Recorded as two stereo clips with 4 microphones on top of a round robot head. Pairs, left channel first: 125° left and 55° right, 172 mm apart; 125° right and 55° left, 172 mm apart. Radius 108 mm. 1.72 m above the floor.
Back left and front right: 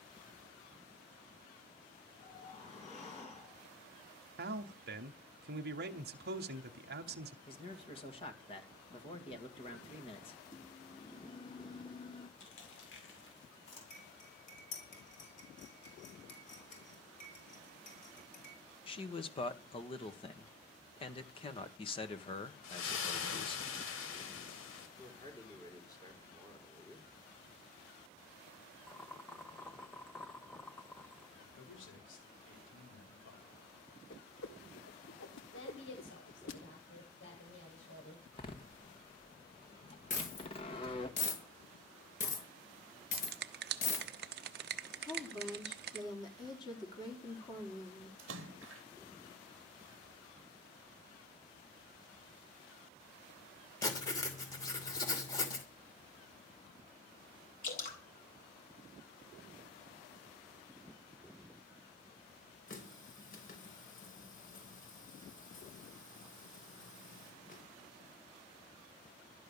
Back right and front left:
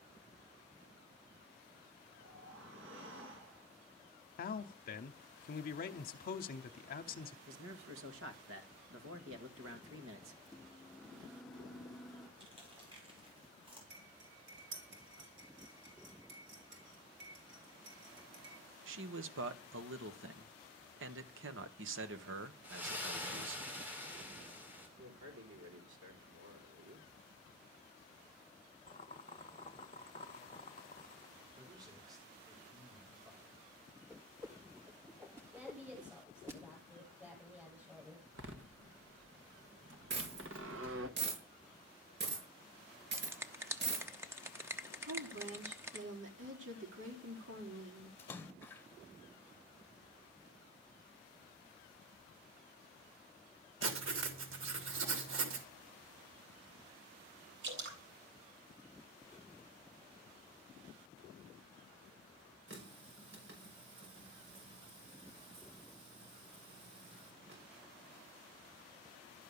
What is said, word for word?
How, then, can we be right in supposing that the absence of... His nerves were so shocked that, before he had looked around three minutes... She was but a little thing, and it cannot be said of her, as it was. You would hardly be ready to start tomorrow, will you? Maybe it's always exactly that in the other shoulder. Home branch lay on the edge of the grape and corn room.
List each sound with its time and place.
2.0 s a whoosh: 75° left, 5 m
4.4 s a man speaking: 85° right, 0.9 m
7.5 s a man speaking: 65° left, 1.9 m
10.4 s a microwave: 145° left, 0.7 m
12.4 s crushing: 115° left, 7.5 m
13.9 s cutlery clinking: 75° left, 5.5 m
18.9 s a man speaking: 65° left, 1.5 m
22.6 s a splash: 135° left, 2.5 m
25.0 s a man speaking: 55° left, 5 m
28.9 s boiling: 155° right, 1.0 m
31.4 s a man speaking: 125° left, 5 m
34.1 s a whoosh: 130° left, 1.6 m
35.5 s a woman speaking: 140° left, 9 m
38.3 s a door slam: 65° left, 1.5 m
40.1 s a dropped coin: 80° left, 6.5 m
43.2 s a finger snap: 20° right, 0.7 m
45.0 s a woman speaking: 55° left, 4.5 m
48.2 s a splash: 45° right, 1.1 m
53.8 s writing: 55° left, 3 m
57.6 s dripping: 80° left, 3.5 m
62.7 s a running tap: 80° left, 6 m